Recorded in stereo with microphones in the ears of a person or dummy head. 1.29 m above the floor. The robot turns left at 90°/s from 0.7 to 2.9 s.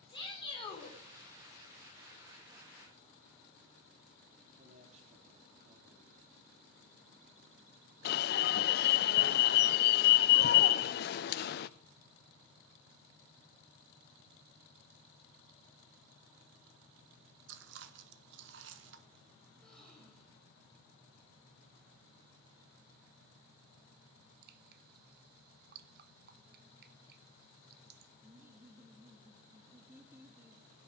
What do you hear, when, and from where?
0.1 s a shout: 25° left (ahead or behind), 3.5 m; by 1.0 s 50° left (ahead or behind), 3.5 m
4.6 s a man speaking: 35° right (ahead or behind), 2.5 m
8.1 s an alarm: 50° left (ahead or behind), 0.6 m
17.5 s chewing: 65° right (ahead or behind), 0.8 m
19.5 s a gasp: 5° left (ahead or behind), 7 m
24.4 s dripping: 50° right (ahead or behind), 0.7 m
28.2 s laughter: 10° right (ahead or behind), 1.0 m